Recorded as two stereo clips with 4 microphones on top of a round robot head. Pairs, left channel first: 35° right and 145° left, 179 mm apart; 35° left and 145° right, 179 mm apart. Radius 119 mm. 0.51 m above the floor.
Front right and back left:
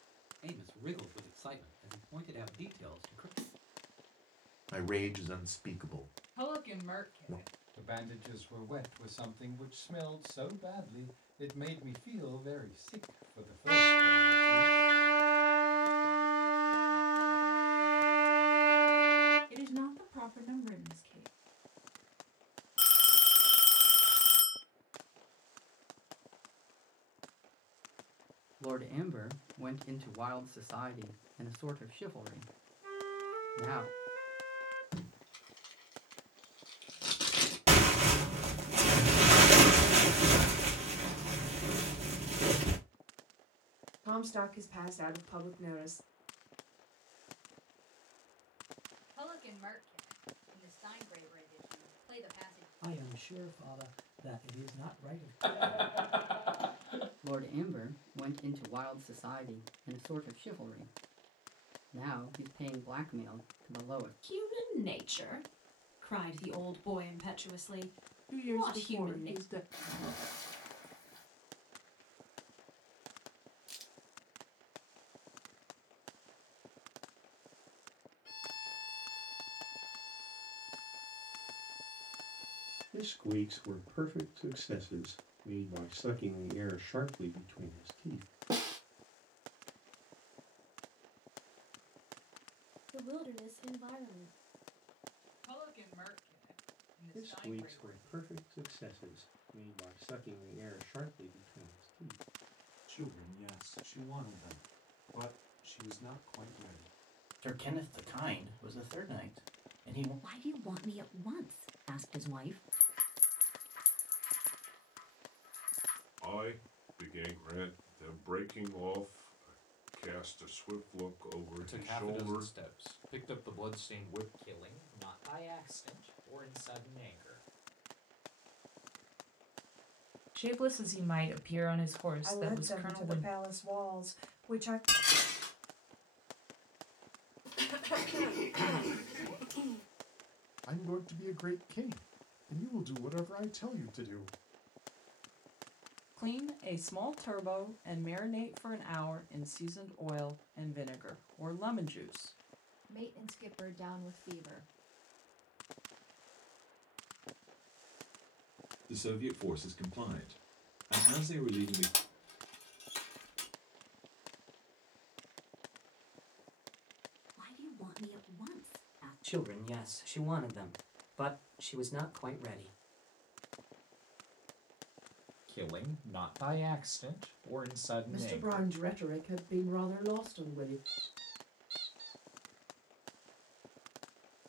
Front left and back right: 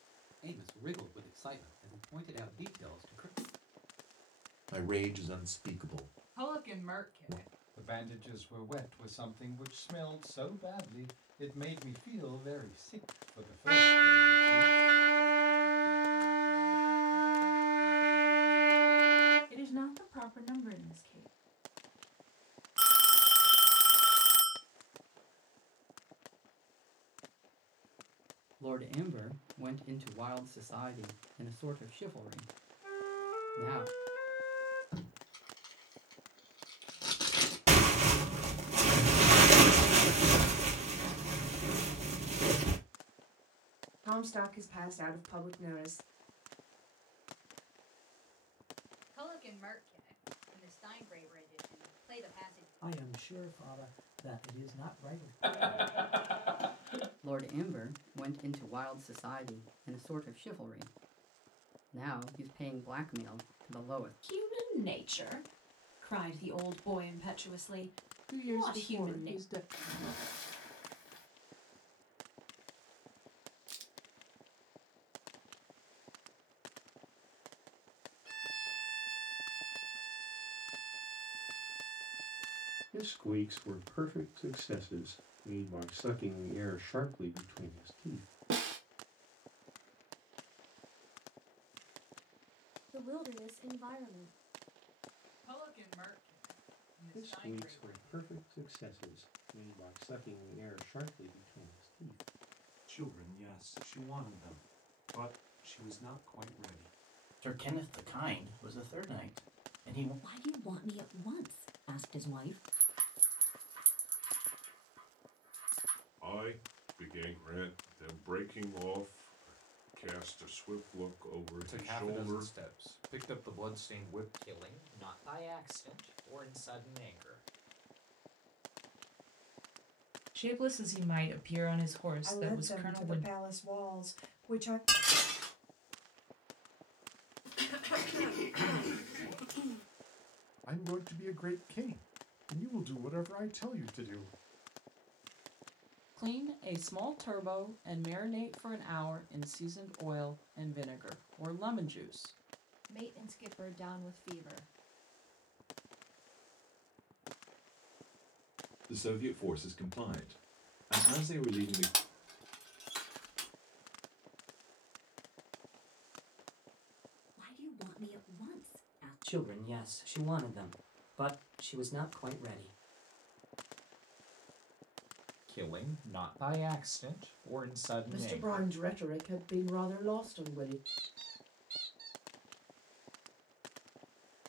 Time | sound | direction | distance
0.4 | a man speaking | 165° left | 1.0 m
3.4 | a snare drum | 110° left | 0.6 m
4.7 | a man speaking | 110° right | 0.7 m
6.4 | a woman speaking | 70° right | 1.6 m
7.8 | a man speaking | 105° left | 1.6 m
13.7 | a trumpet | 170° right | 1.0 m
19.5 | a woman speaking | 100° left | 1.7 m
22.8 | a phone ringing | 60° right | 0.5 m
28.6 | a man speaking | 135° right | 0.8 m
32.8 | a flute | 115° left | 0.6 m
34.9 | tape being pulled | 5° right | 1.0 m
37.7 | tearing paper | straight behind | 0.8 m
44.0 | a woman speaking | 170° left | 1.4 m
49.2 | a woman speaking | 115° left | 1.5 m
52.8 | a man speaking | 100° left | 1.6 m
55.4 | laughter | 10° left | 1.6 m
57.2 | a man speaking | 125° left | 0.8 m
64.2 | a woman speaking | 5° right | 1.6 m
68.3 | a woman speaking | 20° left | 0.6 m
69.7 | a splash | 35° left | 1.0 m
73.7 | a crack | 130° right | 0.7 m
78.2 | a violin | 75° right | 1.2 m
82.9 | a man speaking | 145° left | 1.0 m
88.5 | a snare drum | 145° right | 0.6 m
92.9 | a woman speaking | 150° left | 0.9 m
95.5 | a woman speaking | 5° left | 1.5 m
97.1 | a man speaking | 65° left | 0.8 m
102.9 | a man speaking | 50° right | 1.6 m
107.4 | a man speaking | straight behind | 1.5 m
110.2 | a woman speaking | 65° left | 0.7 m
112.7 | a rattle | 80° right | 0.6 m
116.2 | a man speaking | 175° left | 1.4 m
121.6 | a man speaking | 85° right | 0.8 m
124.4 | a man speaking | 55° right | 1.1 m
130.3 | a woman speaking | 140° right | 1.0 m
132.2 | a woman speaking | 70° left | 1.0 m
134.9 | dishes clattering | 55° right | 1.0 m
137.4 | throat clearing | 35° left | 0.8 m
140.7 | a man speaking | 20° right | 0.6 m
146.2 | a woman speaking | 95° right | 0.7 m
152.9 | a woman speaking | 115° left | 1.2 m
158.9 | a man speaking | 115° left | 1.1 m
160.9 | crushing | 60° right | 1.0 m
167.4 | a woman speaking | 30° left | 1.6 m
169.2 | a man speaking | 130° right | 1.2 m
175.5 | a man speaking | 175° left | 0.7 m
178.1 | a woman speaking | 135° left | 1.0 m
180.8 | a squeak | 170° left | 0.6 m